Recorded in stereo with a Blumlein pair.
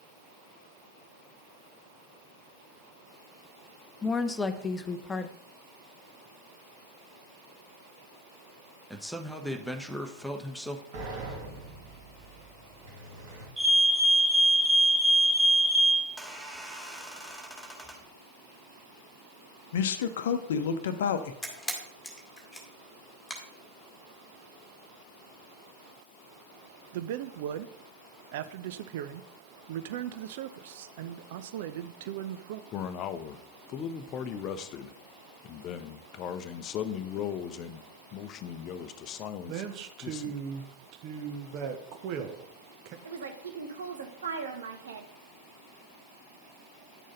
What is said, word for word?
Morns like these we parted. And somehow the adventurer felt himself... Mister Coakley looked about. The bit of wood, after disappearing, returned to the surface and oscillated to and fro. For an hour, the little party rested, and then Tarzan suddenly rose and, motioning the others to silence, Let's to, to that quill. It was like heaping coals of fire on my head.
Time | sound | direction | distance
4.0 | a woman speaking | 15° left | 0.7 m
8.9 | a man speaking | straight ahead | 1.1 m
10.9 | a sliding door | 50° right | 2.5 m
13.6 | a fire alarm | 20° right | 4 m
16.0 | a squeak | 5° right | 2 m
19.7 | a man speaking | 55° left | 0.8 m
21.4 | a camera shutter | 10° left | 1.9 m
26.9 | a man speaking | 50° right | 0.6 m
32.7 | a man speaking | 35° left | 0.7 m
39.5 | a man speaking | 40° right | 1.1 m
43.0 | a woman speaking | 65° right | 1.3 m